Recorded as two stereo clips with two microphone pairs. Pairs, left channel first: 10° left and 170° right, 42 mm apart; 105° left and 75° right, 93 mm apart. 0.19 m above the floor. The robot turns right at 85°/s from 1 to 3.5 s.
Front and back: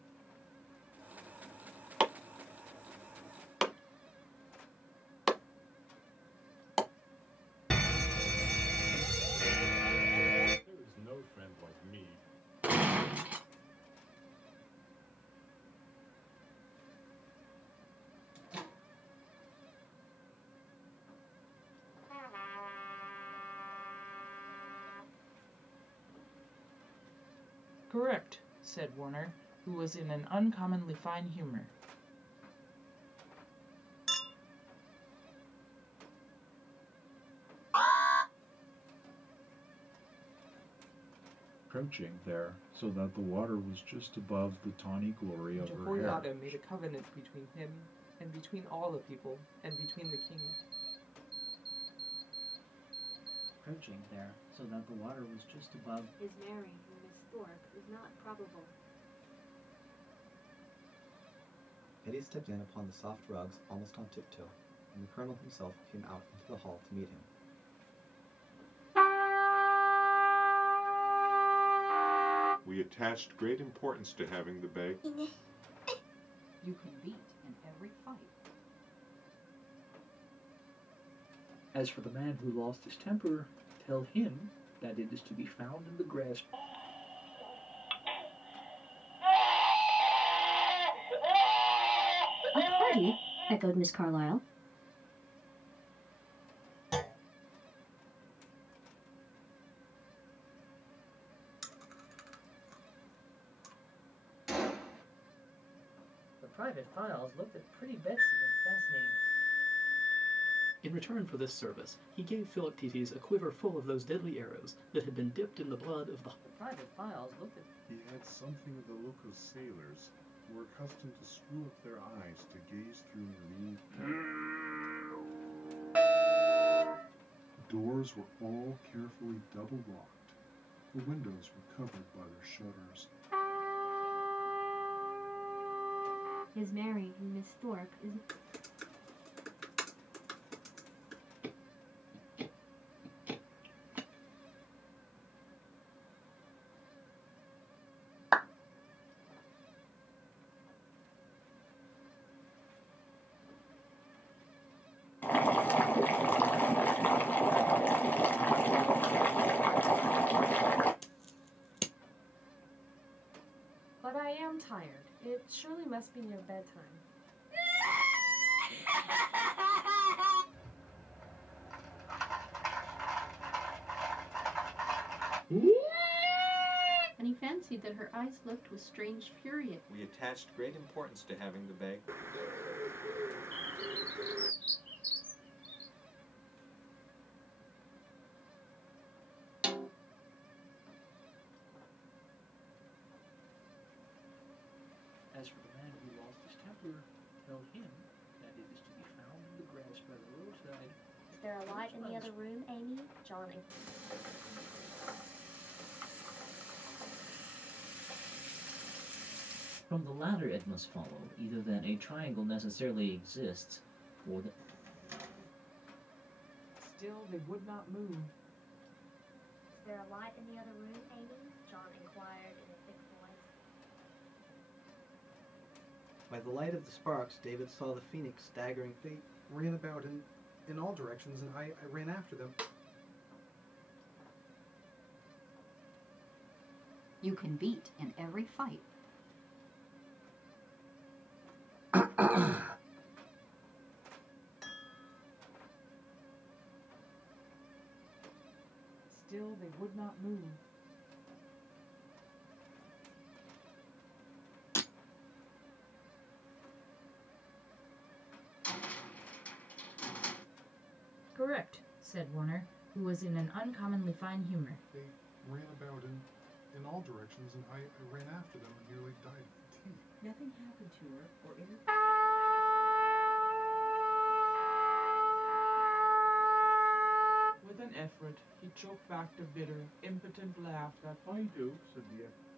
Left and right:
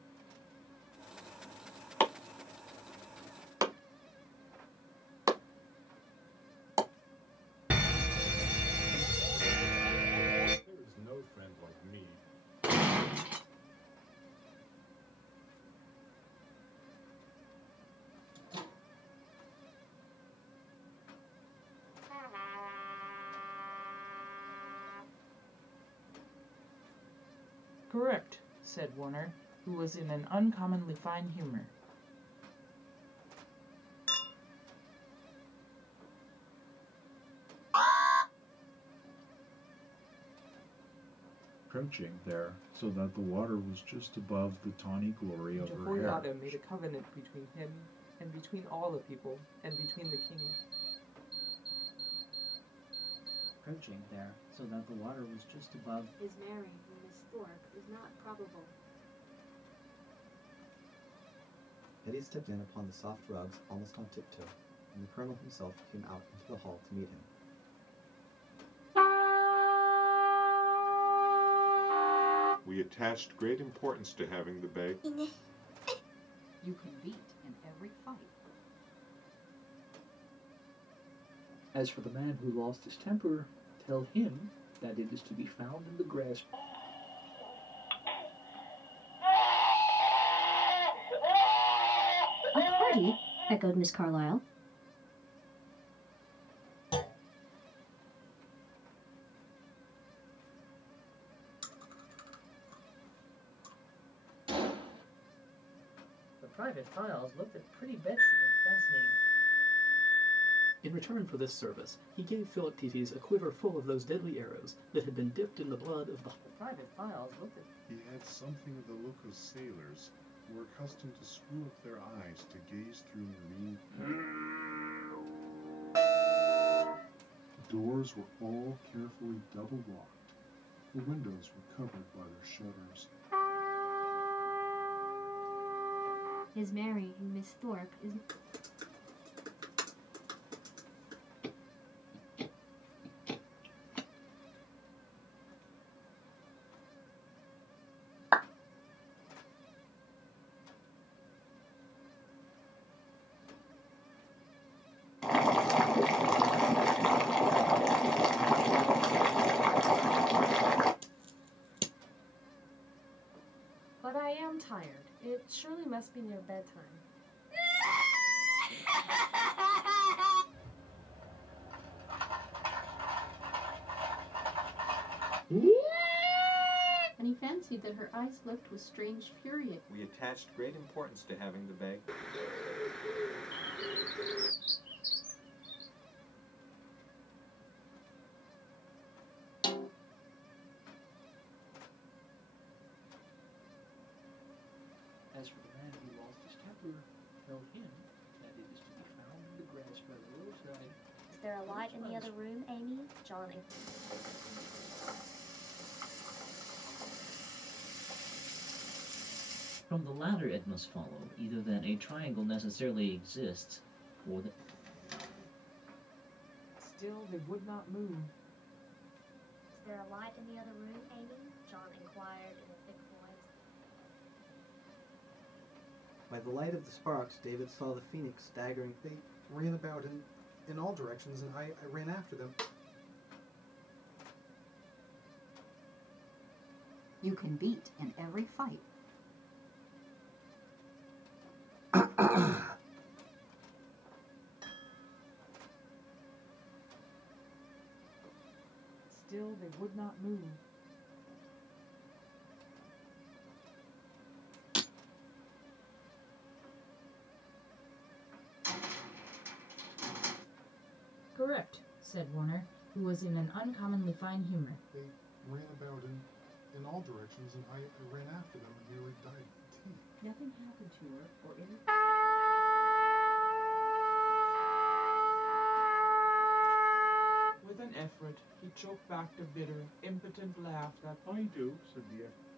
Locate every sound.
2.0 s chopping: 150° left, 0.9 m; by 6.9 s 85° right, 0.9 m
7.7 s a fire alarm: 40° right, 2 m
10.7 s a man speaking: 120° right, 2.5 m
12.6 s a gunshot: 140° right, 1.4 m
18.4 s a microwave: 105° right, 2 m
22.1 s a trumpet: 15° right, 1.2 m
27.9 s a woman speaking: 115° right, 1.1 m
34.1 s a clink: 85° left, 0.6 m
37.7 s an alarm: 20° right, 1.7 m
41.7 s a man speaking: 135° right, 1.7 m
45.5 s a woman speaking: 125° right, 1.2 m
49.7 s an alarm clock: 80° right, 1.7 m
53.6 s a man speaking: 130° right, 1.9 m
56.2 s a woman speaking: 35° right, 2 m
62.0 s a man speaking: 105° right, 2 m
69.0 s a trumpet: 90° right, 1.7 m
72.7 s a man speaking: 150° right, 1.6 m
75.0 s laughter: 25° left, 1.0 m
76.6 s a woman speaking: straight behind, 1.2 m
81.7 s a man speaking: 55° right, 1.9 m
86.5 s a baby crying: 125° left, 0.9 m
92.5 s a woman speaking: 145° right, 1.9 m
96.9 s a clunk: 100° left, 0.8 m
101.6 s chewing: 85° right, 3 m
104.5 s a gunshot: 85° right, 2.5 m
106.4 s a man speaking: 145° right, 2.5 m
108.2 s a flute: 75° left, 0.8 m
110.8 s a man speaking: 70° right, 1.9 m
116.4 s a man speaking: 110° right, 1.2 m
117.9 s a man speaking: 155° right, 2.5 m
123.9 s singing: 100° right, 1.8 m
126.0 s an alarm: 125° right, 1.3 m
127.6 s a man speaking: 95° right, 3 m
133.3 s a trumpet: 125° right, 0.9 m
136.6 s a woman speaking: 170° right, 1.3 m
138.3 s typing on a keyboard: 75° right, 2.5 m
141.4 s ticking: 170° left, 1.5 m
148.3 s a clap: 115° right, 1.0 m
155.2 s boiling: 20° left, 1.3 m
161.0 s scissors: 75° right, 0.9 m
164.0 s a woman speaking: 145° right, 1.4 m
167.5 s crying: 150° right, 1.2 m
170.5 s a rattle: 85° right, 2.5 m
175.5 s a scream: 150° right, 2.5 m
177.2 s a woman speaking: 135° left, 1.4 m
179.9 s a man speaking: 120° left, 1.6 m
182.1 s a bird: 175° right, 0.6 m
183.5 s a bird: 25° right, 1.9 m
189.6 s a snare drum: 130° left, 1.1 m
195.3 s a man speaking: 55° right, 2.5 m
201.3 s a woman speaking: 10° left, 1.2 m
203.7 s frying: 120° right, 2.5 m
209.9 s a man speaking: 170° right, 2 m
214.6 s a crack: 160° right, 3 m
216.8 s a woman speaking: 145° left, 2 m
219.7 s a woman speaking: 20° right, 2.5 m
226.3 s a man speaking: 95° right, 1.8 m
229.0 s a man speaking: 125° right, 2.5 m
232.6 s a snare drum: 165° left, 0.9 m
237.2 s a woman speaking: 115° right, 1.2 m
241.9 s throat clearing: 135° right, 0.6 m
244.6 s a chime: 80° right, 3 m
249.1 s a woman speaking: 140° right, 1.3 m
254.8 s breaking glass: 5° left, 0.9 m
258.6 s a cupboard door: 25° right, 0.9 m
261.4 s a woman speaking: 115° left, 1.9 m
264.9 s a man speaking: 105° right, 2.5 m
270.2 s a woman speaking: 85° right, 3 m
271.9 s a trumpet: 155° right, 1.1 m
277.6 s a woman speaking: 160° left, 2.0 m
281.2 s a man speaking: 165° right, 2.5 m